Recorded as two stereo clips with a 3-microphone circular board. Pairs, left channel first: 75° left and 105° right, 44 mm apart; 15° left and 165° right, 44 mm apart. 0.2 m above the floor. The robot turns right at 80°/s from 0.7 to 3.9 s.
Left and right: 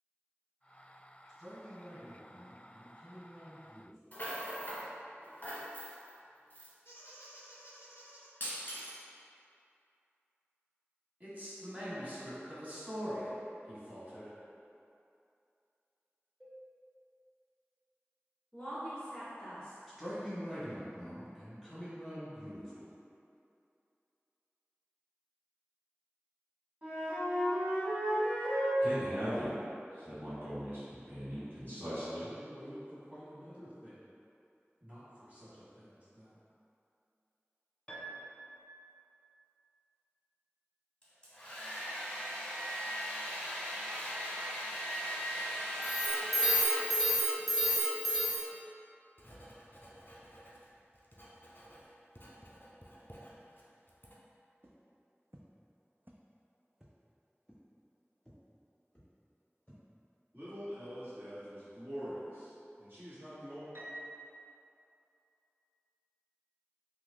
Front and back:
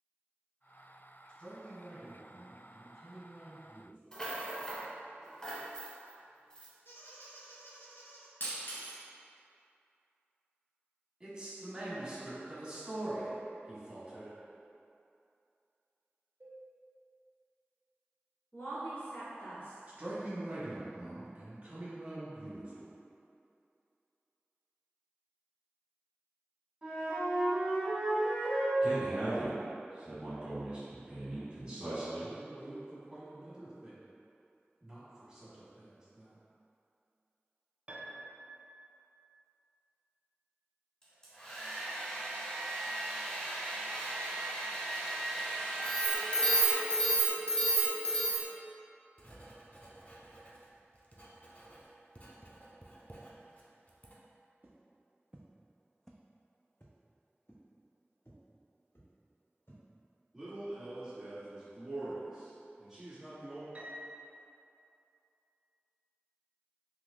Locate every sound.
1.3 s a man speaking: 20° right, 1.9 m; by 4.2 s 175° right, 1.9 m
4.1 s a rattle: 75° left, 0.8 m
6.8 s a squeak: 40° left, 2.0 m
8.4 s breaking glass: 35° left, 1.6 m
11.2 s a man speaking: 115° right, 1.4 m
16.4 s a cowbell: 165° right, 1.1 m
18.5 s a woman speaking: 10° left, 1.9 m
19.9 s a man speaking: 175° left, 1.4 m
26.8 s a flute: 115° right, 1.8 m
28.8 s a man speaking: 100° right, 1.9 m
32.3 s a man speaking: 105° right, 1.2 m
37.9 s a piano: 145° left, 0.7 m
41.0 s a hair dryer: 50° left, 1.0 m
45.8 s an alarm: 10° right, 0.7 m
49.2 s writing: 55° left, 0.6 m
54.6 s footsteps: 125° right, 0.9 m; by 59.8 s 15° left, 2 m
60.3 s a man speaking: 95° right, 1.7 m
63.8 s a piano: 110° right, 0.6 m